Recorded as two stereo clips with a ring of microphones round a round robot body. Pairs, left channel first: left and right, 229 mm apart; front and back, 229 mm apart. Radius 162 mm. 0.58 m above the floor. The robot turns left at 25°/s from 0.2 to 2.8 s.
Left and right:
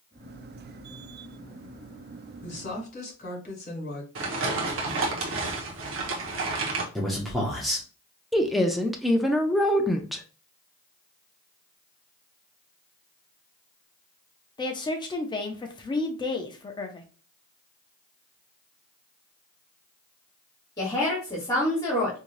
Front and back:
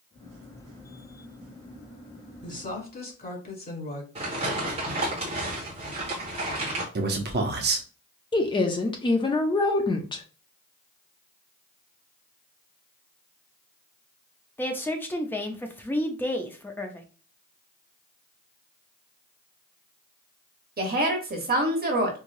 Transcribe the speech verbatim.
The softest carpets and rugs. There was applause. He isn't even a rodent. They had searched in vain for three days for Irving. Ihr Herz ist sans Rot.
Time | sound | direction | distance
2.4 | a woman speaking | 55° left | 2.5 m
4.2 | crumpling | 115° right | 0.8 m
7.0 | a man speaking | straight behind | 0.8 m
8.3 | a woman speaking | straight ahead | 0.6 m
14.6 | a woman speaking | 65° left | 0.6 m
20.8 | a woman speaking | 160° left | 1.3 m